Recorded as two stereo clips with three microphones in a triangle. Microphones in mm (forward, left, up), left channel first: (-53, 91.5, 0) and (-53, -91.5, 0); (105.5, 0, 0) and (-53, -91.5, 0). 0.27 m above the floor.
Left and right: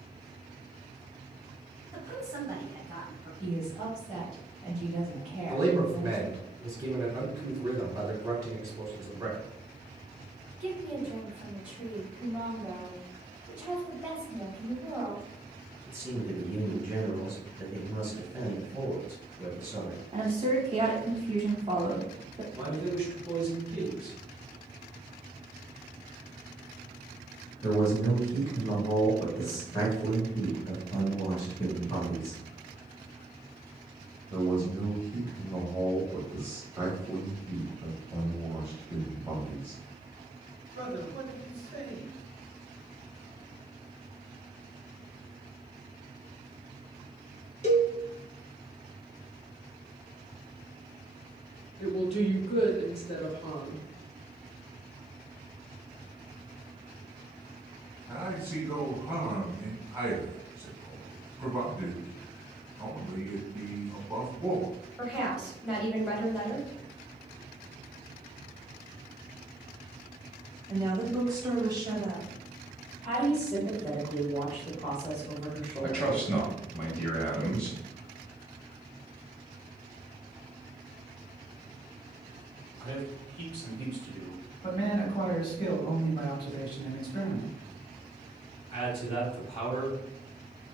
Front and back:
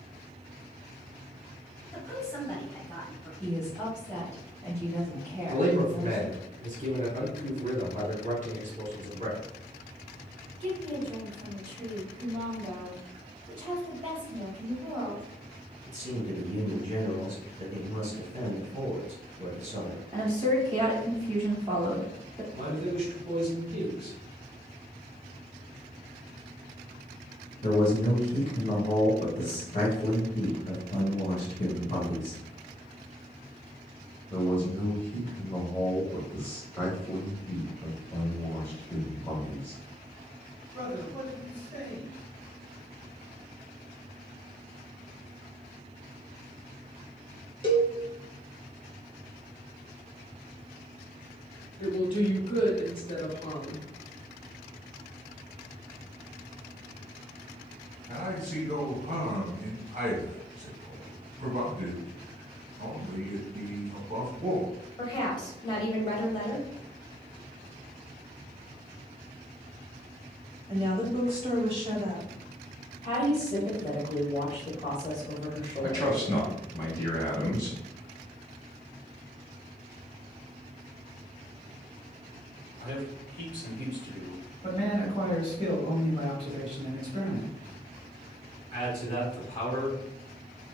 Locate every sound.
1.9 s a woman speaking: 35° right, 1.2 m
3.4 s a woman speaking: 90° left, 1.1 m
5.5 s a man speaking: 155° right, 1.3 m
10.6 s a woman speaking: 165° right, 1.5 m
15.9 s a man speaking: 160° right, 1.5 m
20.1 s a woman speaking: 125° right, 1.0 m
22.5 s a man speaking: 165° right, 1.7 m
27.6 s a man speaking: 30° left, 1.7 m
34.3 s a man speaking: 30° right, 1.0 m
40.7 s a man speaking: 75° right, 1.3 m
47.6 s a cowbell: 75° left, 0.5 m
51.8 s a woman speaking: 65° left, 1.1 m
58.1 s a man speaking: 160° right, 1.4 m
65.0 s a woman speaking: 10° right, 1.0 m
70.7 s a woman speaking: 140° right, 1.1 m
73.0 s a woman speaking: 10° right, 1.0 m
75.8 s a man speaking: 20° left, 0.9 m
82.8 s a man speaking: 35° left, 1.3 m
84.6 s a man speaking: 50° left, 1.3 m
88.7 s a man speaking: 60° left, 1.3 m